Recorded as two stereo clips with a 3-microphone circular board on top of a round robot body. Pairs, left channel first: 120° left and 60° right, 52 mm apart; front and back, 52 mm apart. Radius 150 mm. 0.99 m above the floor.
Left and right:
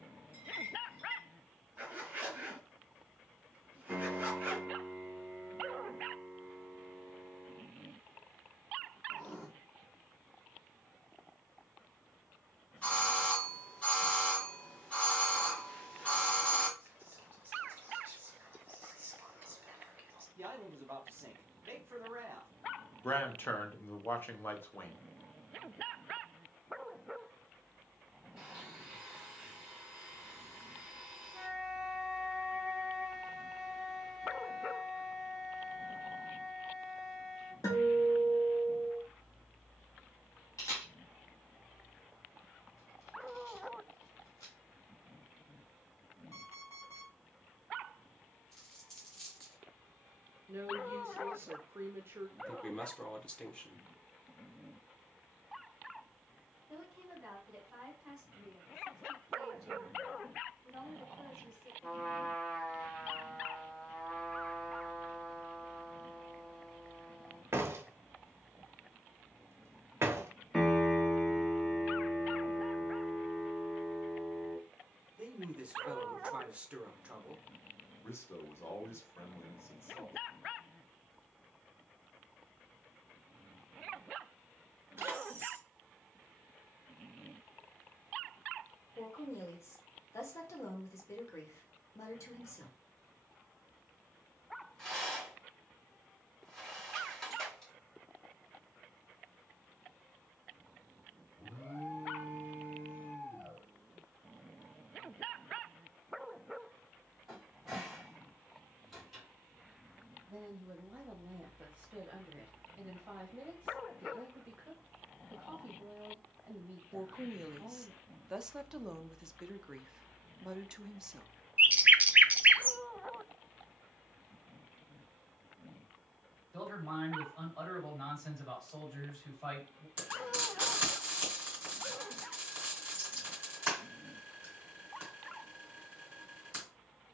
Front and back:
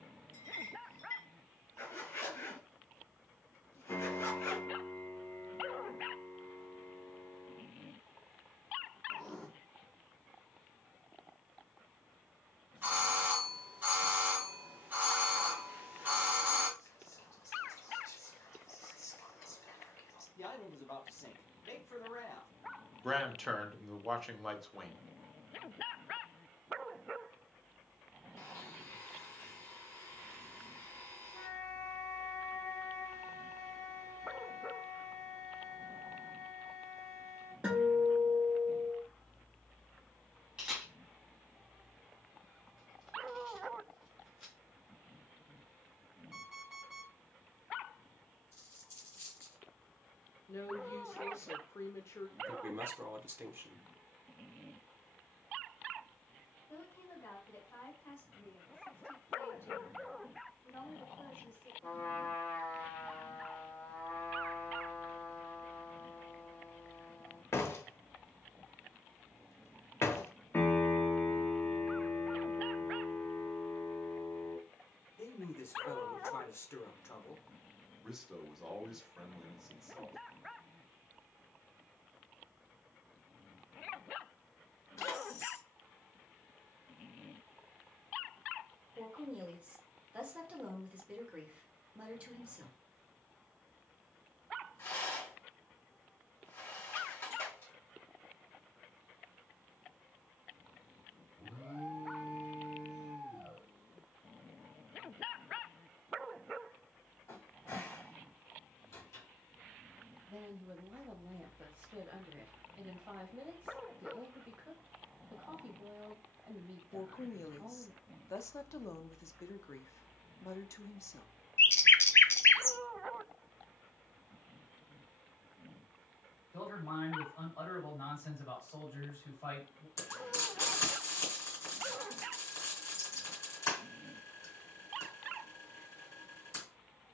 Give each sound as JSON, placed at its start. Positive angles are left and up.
{"t": 0.3, "sound": "a clink", "azimuth_deg": 5, "distance_m": 2.0}
{"t": 1.8, "sound": "a zipper", "azimuth_deg": 0, "distance_m": 2.5}
{"t": 3.9, "sound": "a piano", "azimuth_deg": 20, "distance_m": 1.3}
{"t": 9.1, "sound": "writing", "azimuth_deg": 75, "distance_m": 0.7}
{"t": 12.8, "sound": "a doorbell", "azimuth_deg": 175, "distance_m": 1.6}
{"t": 16.8, "sound": "whispering", "azimuth_deg": -5, "distance_m": 1.4}
{"t": 20.4, "sound": "a man speaking", "azimuth_deg": -20, "distance_m": 1.1}
{"t": 23.0, "sound": "a man speaking", "azimuth_deg": 95, "distance_m": 0.9}
{"t": 28.4, "sound": "a blender", "azimuth_deg": 25, "distance_m": 2.0}
{"t": 31.3, "sound": "a flute", "azimuth_deg": 25, "distance_m": 0.6}
{"t": 37.6, "sound": "a guitar", "azimuth_deg": 115, "distance_m": 1.0}
{"t": 40.6, "sound": "a camera shutter", "azimuth_deg": 110, "distance_m": 0.5}
{"t": 46.3, "sound": "an alarm clock", "azimuth_deg": 105, "distance_m": 1.0}
{"t": 48.5, "sound": "a dropped coin", "azimuth_deg": 45, "distance_m": 0.7}
{"t": 50.5, "sound": "a woman speaking", "azimuth_deg": -20, "distance_m": 0.6}
{"t": 52.4, "sound": "a man speaking", "azimuth_deg": -175, "distance_m": 1.0}
{"t": 56.7, "sound": "a woman speaking", "azimuth_deg": 20, "distance_m": 2.5}
{"t": 61.8, "sound": "a trumpet", "azimuth_deg": 50, "distance_m": 1.2}
{"t": 67.5, "sound": "a door slam", "azimuth_deg": -25, "distance_m": 0.7}
{"t": 70.5, "sound": "a piano", "azimuth_deg": 40, "distance_m": 1.1}
{"t": 75.2, "sound": "a man speaking", "azimuth_deg": 5, "distance_m": 1.0}
{"t": 78.0, "sound": "a man speaking", "azimuth_deg": 100, "distance_m": 1.2}
{"t": 85.0, "sound": "keys jangling", "azimuth_deg": -15, "distance_m": 0.7}
{"t": 89.0, "sound": "a woman speaking", "azimuth_deg": 120, "distance_m": 1.3}
{"t": 94.8, "sound": "a rattle", "azimuth_deg": 40, "distance_m": 1.8}
{"t": 101.4, "sound": "an alarm", "azimuth_deg": 135, "distance_m": 1.8}
{"t": 107.3, "sound": "a cupboard door", "azimuth_deg": 25, "distance_m": 2.0}
{"t": 110.3, "sound": "a woman speaking", "azimuth_deg": -120, "distance_m": 0.6}
{"t": 116.9, "sound": "a woman speaking", "azimuth_deg": 20, "distance_m": 0.5}
{"t": 121.6, "sound": "a bird", "azimuth_deg": -10, "distance_m": 0.5}
{"t": 126.5, "sound": "a man speaking", "azimuth_deg": 35, "distance_m": 2.5}
{"t": 130.0, "sound": "frying", "azimuth_deg": 5, "distance_m": 2.5}